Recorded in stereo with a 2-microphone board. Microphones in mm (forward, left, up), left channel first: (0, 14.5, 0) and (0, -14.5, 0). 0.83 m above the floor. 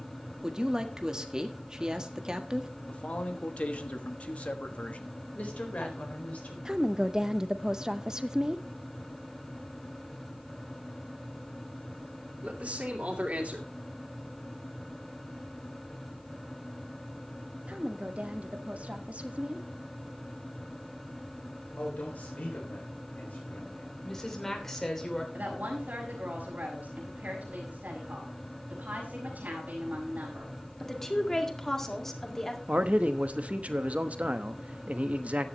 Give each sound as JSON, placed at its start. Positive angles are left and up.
{"t": 0.4, "sound": "a woman speaking", "side_deg": -25, "distance_m": 1.4}
{"t": 2.9, "sound": "a man speaking", "side_deg": 55, "distance_m": 1.2}
{"t": 5.3, "sound": "a woman speaking", "side_deg": 60, "distance_m": 4.0}
{"t": 6.7, "sound": "a woman speaking", "side_deg": -20, "distance_m": 0.6}
{"t": 12.4, "sound": "a man speaking", "side_deg": -55, "distance_m": 3.0}
{"t": 17.7, "sound": "a woman speaking", "side_deg": -50, "distance_m": 1.3}
{"t": 21.8, "sound": "a man speaking", "side_deg": 75, "distance_m": 3.0}
{"t": 24.0, "sound": "a woman speaking", "side_deg": 15, "distance_m": 3.0}
{"t": 25.3, "sound": "a woman speaking", "side_deg": -65, "distance_m": 4.5}
{"t": 30.8, "sound": "a woman speaking", "side_deg": 15, "distance_m": 2.0}
{"t": 32.7, "sound": "a man speaking", "side_deg": -55, "distance_m": 1.0}